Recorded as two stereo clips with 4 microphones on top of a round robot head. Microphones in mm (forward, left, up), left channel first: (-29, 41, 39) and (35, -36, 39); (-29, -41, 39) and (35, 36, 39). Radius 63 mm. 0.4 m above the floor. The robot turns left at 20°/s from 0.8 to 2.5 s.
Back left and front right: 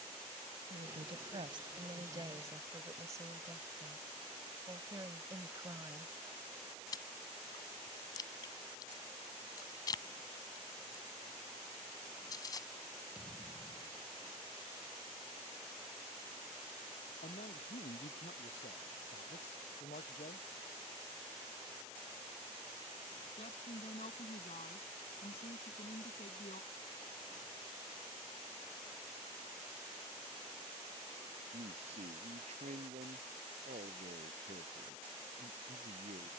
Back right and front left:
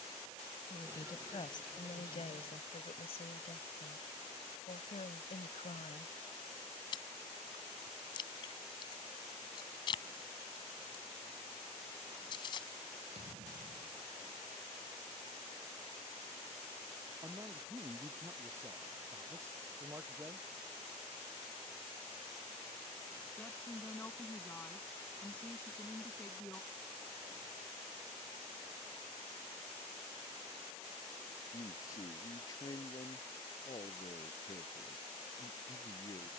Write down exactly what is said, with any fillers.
You would be depressed for many days after witnessing a deathbed, or hearing any cry. Among whom you count yourself, Thomas? Remarked Gray. Judson then opened his eyes and see if he can indicate the op- You see, we train them all very carefully, and every year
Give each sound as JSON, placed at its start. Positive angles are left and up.
{"t": 0.7, "sound": "a woman speaking", "azimuth_deg": -75}
{"t": 6.9, "sound": "chewing", "azimuth_deg": -175}
{"t": 13.2, "sound": "a thud", "azimuth_deg": 35}
{"t": 17.2, "sound": "a man speaking", "azimuth_deg": 120}
{"t": 23.4, "sound": "a woman speaking", "azimuth_deg": 155}
{"t": 31.5, "sound": "a man speaking", "azimuth_deg": -75}